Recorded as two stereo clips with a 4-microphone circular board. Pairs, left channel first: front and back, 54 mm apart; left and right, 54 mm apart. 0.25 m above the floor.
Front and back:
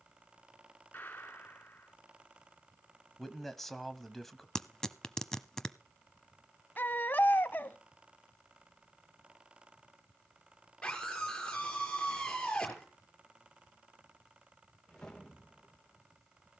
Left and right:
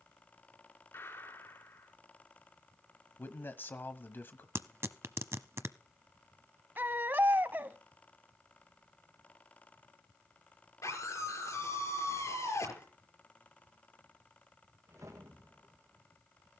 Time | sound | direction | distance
0.9 | a gunshot | 55° left | 3 m
3.2 | a man speaking | 85° left | 1.3 m
4.5 | tearing paper | 75° right | 0.7 m
6.8 | a baby crying | 45° right | 0.6 m
10.8 | a scream | 80° left | 6 m
14.9 | a whoosh | 80° right | 2.5 m